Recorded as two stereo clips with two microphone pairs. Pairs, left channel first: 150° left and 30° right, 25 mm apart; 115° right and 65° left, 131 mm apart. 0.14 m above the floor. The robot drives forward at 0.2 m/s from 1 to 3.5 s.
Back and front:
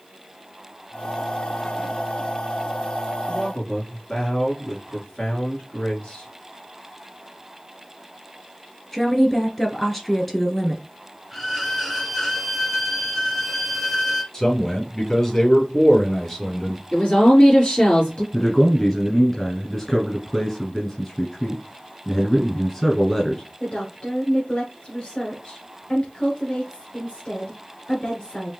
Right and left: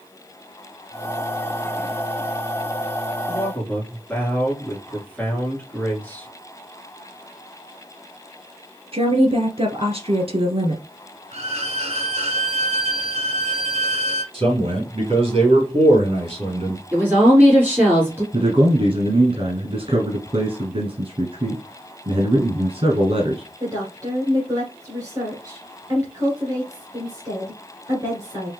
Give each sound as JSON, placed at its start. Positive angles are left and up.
{"t": 3.3, "sound": "a man speaking", "azimuth_deg": 170, "distance_m": 2.5}
{"t": 8.9, "sound": "a woman speaking", "azimuth_deg": 80, "distance_m": 2.0}
{"t": 11.3, "sound": "a violin", "azimuth_deg": 80, "distance_m": 1.2}
{"t": 14.3, "sound": "a man speaking", "azimuth_deg": 100, "distance_m": 3.5}
{"t": 16.9, "sound": "a woman speaking", "azimuth_deg": 135, "distance_m": 3.0}
{"t": 18.3, "sound": "a man speaking", "azimuth_deg": 80, "distance_m": 1.7}
{"t": 23.6, "sound": "a woman speaking", "azimuth_deg": 120, "distance_m": 2.0}